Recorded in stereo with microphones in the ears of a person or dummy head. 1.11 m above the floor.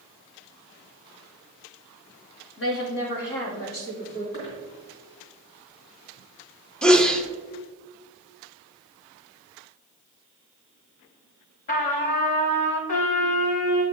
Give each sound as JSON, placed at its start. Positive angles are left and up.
{"t": 2.6, "sound": "a woman speaking", "side_deg": 60, "distance_m": 1.8}
{"t": 4.3, "sound": "a dropped coin", "side_deg": 65, "distance_m": 2.5}
{"t": 6.8, "sound": "a sneeze", "side_deg": 0, "distance_m": 0.8}
{"t": 11.7, "sound": "a trumpet", "side_deg": 40, "distance_m": 1.2}